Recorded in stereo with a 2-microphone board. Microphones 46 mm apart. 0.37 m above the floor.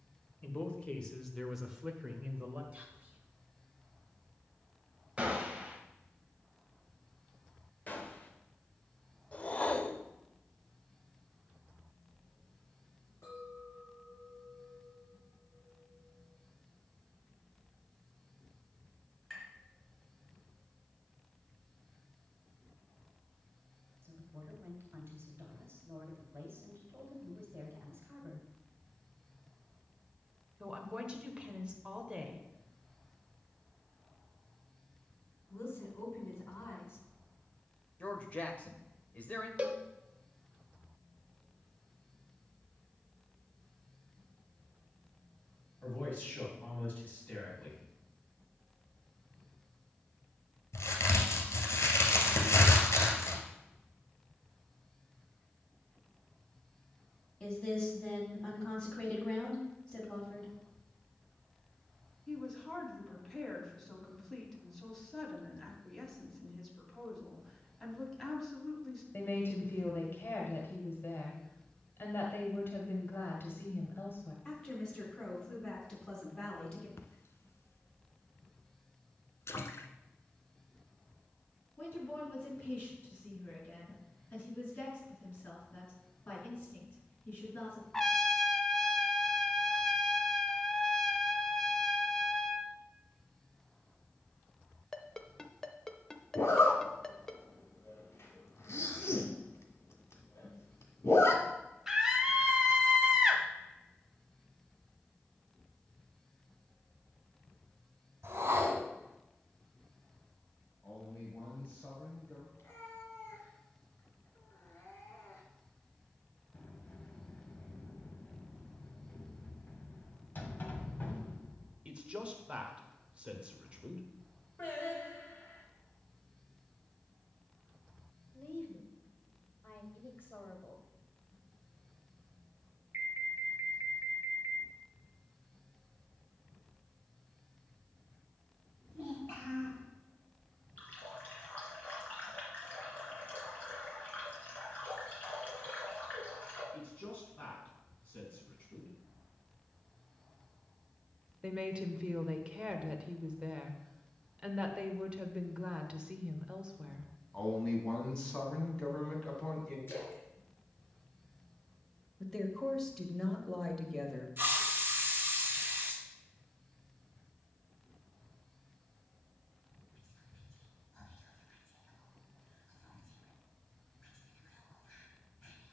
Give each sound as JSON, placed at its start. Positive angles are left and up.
{"t": 0.4, "sound": "a man speaking", "side_deg": 40, "distance_m": 1.4}
{"t": 2.7, "sound": "whispering", "side_deg": -25, "distance_m": 1.8}
{"t": 5.2, "sound": "a gunshot", "side_deg": -25, "distance_m": 1.4}
{"t": 7.9, "sound": "a gunshot", "side_deg": 40, "distance_m": 1.1}
{"t": 9.3, "sound": "a whoosh", "side_deg": 30, "distance_m": 0.5}
{"t": 13.2, "sound": "a clink", "side_deg": 65, "distance_m": 3.5}
{"t": 19.3, "sound": "tapping", "side_deg": 10, "distance_m": 3.5}
{"t": 24.0, "sound": "a woman speaking", "side_deg": -55, "distance_m": 2.5}
{"t": 30.6, "sound": "a woman speaking", "side_deg": -20, "distance_m": 1.3}
{"t": 35.5, "sound": "a woman speaking", "side_deg": 55, "distance_m": 3.0}
{"t": 38.0, "sound": "a man speaking", "side_deg": 35, "distance_m": 1.2}
{"t": 39.6, "sound": "a cowbell", "side_deg": -30, "distance_m": 0.9}
{"t": 45.8, "sound": "a man speaking", "side_deg": 40, "distance_m": 3.5}
{"t": 50.7, "sound": "a crack", "side_deg": 90, "distance_m": 1.8}
{"t": 57.4, "sound": "a woman speaking", "side_deg": 20, "distance_m": 3.0}
{"t": 62.3, "sound": "a woman speaking", "side_deg": 10, "distance_m": 2.5}
{"t": 69.1, "sound": "a woman speaking", "side_deg": 55, "distance_m": 1.6}
{"t": 74.5, "sound": "a woman speaking", "side_deg": 20, "distance_m": 4.0}
{"t": 77.0, "sound": "a splash", "side_deg": 80, "distance_m": 0.8}
{"t": 81.8, "sound": "a woman speaking", "side_deg": 40, "distance_m": 4.5}
{"t": 87.9, "sound": "a trumpet", "side_deg": 10, "distance_m": 0.5}
{"t": 94.9, "sound": "a ringtone", "side_deg": 15, "distance_m": 0.8}
{"t": 96.3, "sound": "a zipper", "side_deg": 75, "distance_m": 1.6}
{"t": 101.9, "sound": "a scream", "side_deg": -10, "distance_m": 1.7}
{"t": 108.2, "sound": "a whoosh", "side_deg": -60, "distance_m": 2.5}
{"t": 110.8, "sound": "a man speaking", "side_deg": 30, "distance_m": 2.5}
{"t": 112.5, "sound": "a cat meowing", "side_deg": 65, "distance_m": 2.5}
{"t": 116.5, "sound": "a sliding door", "side_deg": 45, "distance_m": 1.6}
{"t": 121.8, "sound": "a man speaking", "side_deg": -25, "distance_m": 1.2}
{"t": 124.6, "sound": "singing", "side_deg": 45, "distance_m": 2.0}
{"t": 128.3, "sound": "a woman speaking", "side_deg": 50, "distance_m": 1.7}
{"t": 132.9, "sound": "an alarm", "side_deg": -50, "distance_m": 0.9}
{"t": 138.9, "sound": "a child speaking", "side_deg": 50, "distance_m": 5.0}
{"t": 140.8, "sound": "a running tap", "side_deg": 35, "distance_m": 3.0}
{"t": 146.7, "sound": "a man speaking", "side_deg": 35, "distance_m": 3.5}
{"t": 151.4, "sound": "a woman speaking", "side_deg": -20, "distance_m": 1.0}
{"t": 157.3, "sound": "a man speaking", "side_deg": 20, "distance_m": 2.5}
{"t": 159.9, "sound": "a splash", "side_deg": 55, "distance_m": 3.0}
{"t": 162.2, "sound": "a woman speaking", "side_deg": 5, "distance_m": 1.5}
{"t": 164.4, "sound": "a hiss", "side_deg": -50, "distance_m": 1.7}
{"t": 169.9, "sound": "whispering", "side_deg": 25, "distance_m": 5.0}